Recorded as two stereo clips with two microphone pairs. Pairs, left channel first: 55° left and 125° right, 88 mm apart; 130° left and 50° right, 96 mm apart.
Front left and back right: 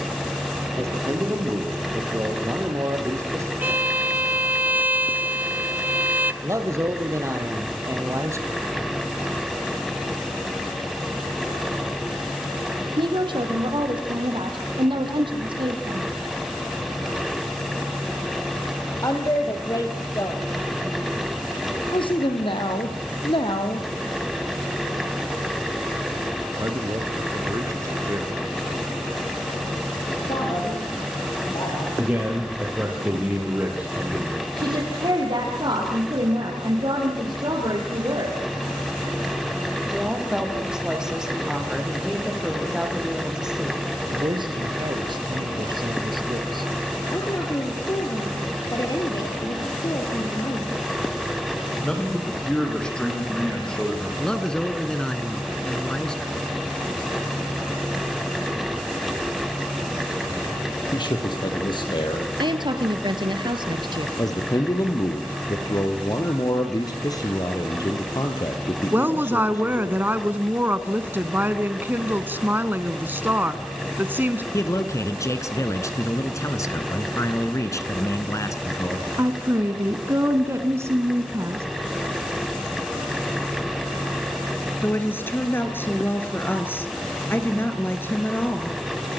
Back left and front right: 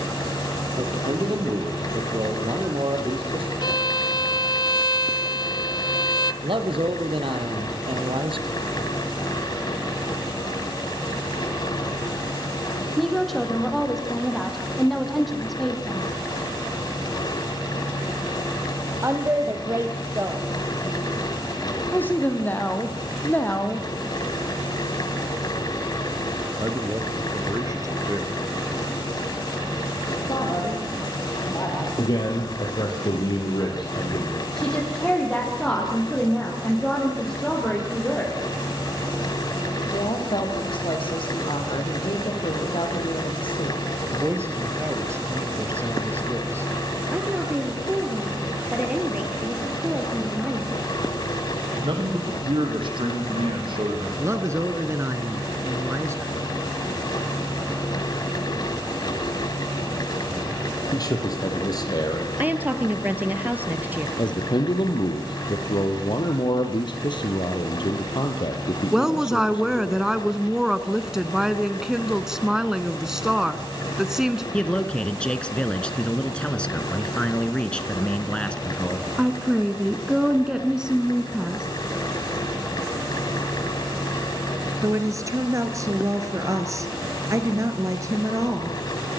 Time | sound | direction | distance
0.8 | a man speaking | 70° right | 4 m
3.6 | a violin | 165° left | 0.9 m
6.4 | a man speaking | 70° right | 3.5 m
13.0 | a woman speaking | 145° right | 5 m
19.0 | a woman speaking | 10° left | 4 m
21.9 | a woman speaking | 55° left | 4 m
26.6 | a man speaking | 95° right | 2.5 m
30.2 | a man speaking | 75° left | 7.5 m
32.0 | a man speaking | 165° left | 4 m
34.6 | a woman speaking | 150° right | 6 m
39.9 | a woman speaking | 155° left | 6.5 m
44.1 | a man speaking | 110° right | 3.5 m
47.1 | a woman speaking | 20° left | 3.5 m
51.8 | a man speaking | 25° right | 6.5 m
54.2 | a man speaking | 20° right | 1.6 m
60.9 | a man speaking | 80° left | 4 m
62.4 | a woman speaking | 120° right | 2.5 m
64.2 | a man speaking | 95° left | 2.5 m
68.9 | a woman speaking | 130° right | 1.3 m
74.5 | a man speaking | 55° left | 1.8 m
79.2 | a woman speaking | 125° right | 1.4 m
84.8 | a woman speaking | 5° right | 2.5 m